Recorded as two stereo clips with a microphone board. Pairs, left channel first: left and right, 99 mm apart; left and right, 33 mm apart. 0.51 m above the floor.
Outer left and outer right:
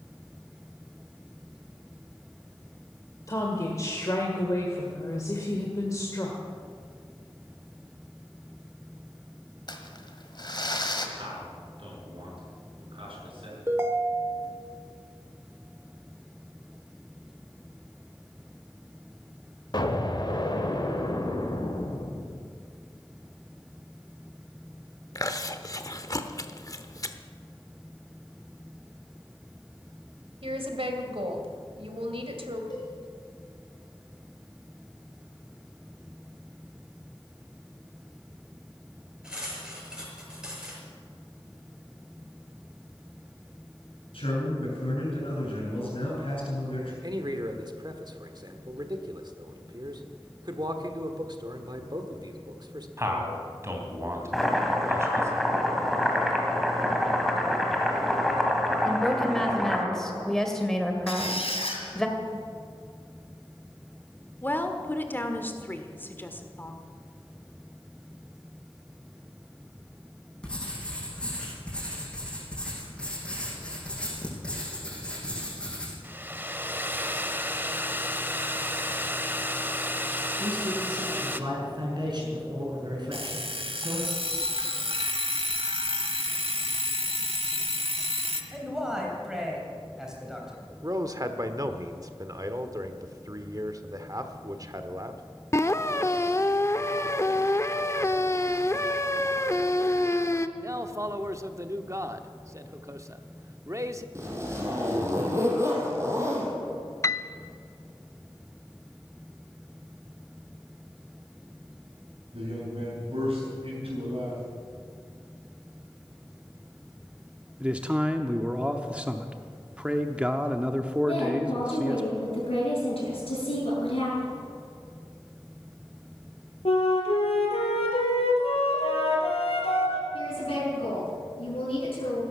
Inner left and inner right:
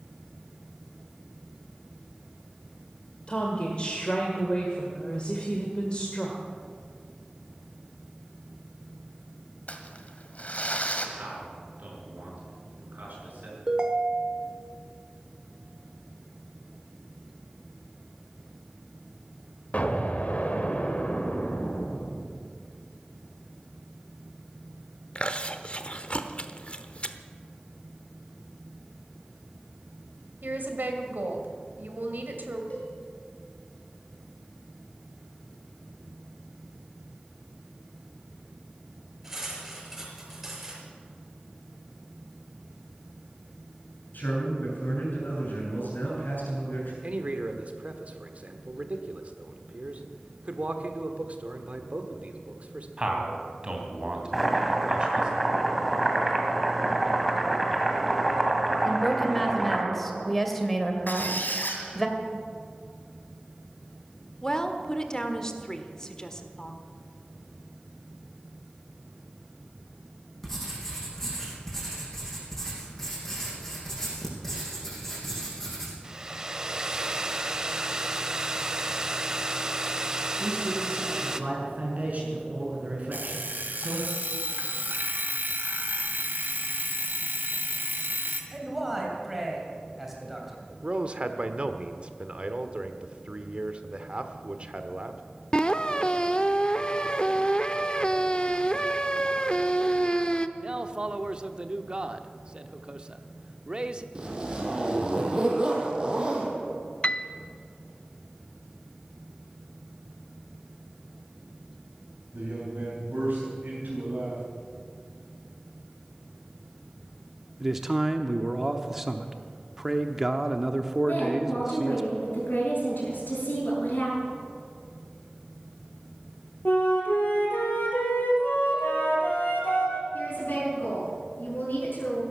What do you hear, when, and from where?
3.3 s a woman speaking: 35° left (ahead or behind), 1.8 m
9.7 s crumpling: 50° left (ahead or behind), 1.6 m
11.2 s a man speaking: 65° right (ahead or behind), 7 m
13.7 s a ringtone: 25° right (ahead or behind), 1.2 m
19.7 s an explosion: 50° left (ahead or behind), 1.7 m
25.1 s chewing: 35° left (ahead or behind), 0.8 m
30.4 s a woman speaking: 70° right (ahead or behind), 2 m
32.7 s a cowbell: 45° left (ahead or behind), 5.5 m
39.2 s cutlery clinking: 10° right (ahead or behind), 6.5 m
44.1 s a man speaking: 70° left (ahead or behind), 8 m
47.0 s a man speaking: 45° right (ahead or behind), 1.4 m
53.0 s a man speaking: 30° right (ahead or behind), 3 m
54.3 s boiling: centre (ahead or behind), 2 m
58.8 s a woman speaking: 5° left (ahead or behind), 2 m
61.1 s a squeak: 80° left, 2.5 m
64.4 s a woman speaking: 20° left (ahead or behind), 1.4 m
70.4 s writing: 10° left (ahead or behind), 5 m
76.0 s a hair dryer: 20° right (ahead or behind), 0.7 m
80.4 s a man speaking: 50° right (ahead or behind), 5 m
83.1 s an alarm clock: 70° right (ahead or behind), 1.4 m
88.5 s a man speaking: 5° right (ahead or behind), 3.5 m
90.8 s a man speaking: 40° right (ahead or behind), 1.1 m
95.5 s a squeak: 30° left (ahead or behind), 0.6 m
100.6 s a man speaking: 30° right (ahead or behind), 0.9 m
104.2 s a zipper: 30° right (ahead or behind), 3 m
107.0 s a piano: 30° left (ahead or behind), 0.5 m
112.3 s a man speaking: 70° right (ahead or behind), 4 m
117.6 s a man speaking: 10° right (ahead or behind), 0.7 m
121.1 s a woman speaking: 80° left, 8 m
126.7 s a flute: 85° left, 3.5 m
130.1 s a woman speaking: 75° left (ahead or behind), 6 m